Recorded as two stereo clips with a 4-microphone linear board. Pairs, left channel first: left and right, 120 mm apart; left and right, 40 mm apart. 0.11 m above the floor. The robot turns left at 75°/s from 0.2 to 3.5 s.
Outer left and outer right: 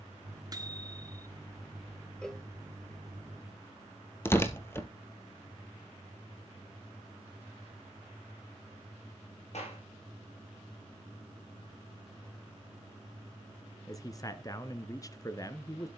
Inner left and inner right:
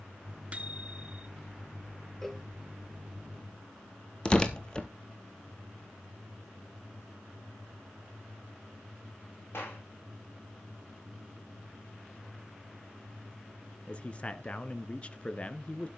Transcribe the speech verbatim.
As he sat down and reached for them, he would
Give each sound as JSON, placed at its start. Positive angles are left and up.
{"t": 0.5, "sound": "a microwave", "azimuth_deg": -65, "distance_m": 1.5}
{"t": 2.2, "sound": "a cowbell", "side_deg": 10, "distance_m": 1.0}
{"t": 4.2, "sound": "tearing paper", "side_deg": 20, "distance_m": 1.6}
{"t": 9.5, "sound": "a clap", "side_deg": 65, "distance_m": 6.0}
{"t": 13.9, "sound": "a man speaking", "side_deg": 30, "distance_m": 1.3}